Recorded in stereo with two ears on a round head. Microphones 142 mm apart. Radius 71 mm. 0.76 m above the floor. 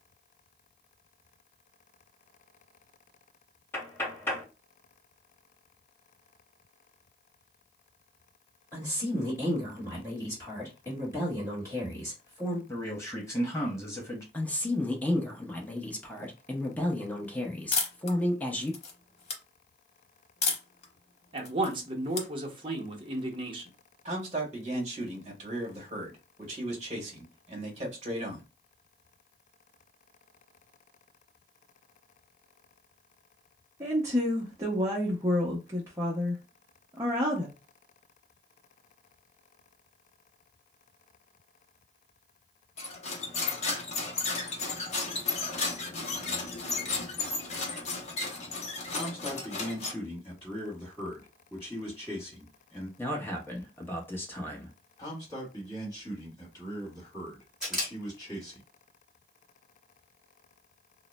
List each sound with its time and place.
3.7 s knocking: 15° left (ahead or behind), 0.7 m
8.7 s a woman speaking: 20° left (ahead or behind), 1.3 m
12.7 s a man speaking: 20° left (ahead or behind), 1.2 m
14.3 s a woman speaking: 10° left (ahead or behind), 0.6 m
17.7 s a camera shutter: 40° left (ahead or behind), 0.7 m
21.3 s a man speaking: 30° right (ahead or behind), 0.8 m
24.1 s a man speaking: 30° right (ahead or behind), 1.3 m
33.8 s a woman speaking: 20° right (ahead or behind), 0.6 m
42.8 s cutlery clinking: 45° left (ahead or behind), 0.8 m
48.9 s a man speaking: 10° left (ahead or behind), 1.1 m
53.0 s a man speaking: 15° left (ahead or behind), 0.8 m
55.0 s a man speaking: 25° left (ahead or behind), 1.5 m
57.6 s a camera shutter: 5° right (ahead or behind), 1.5 m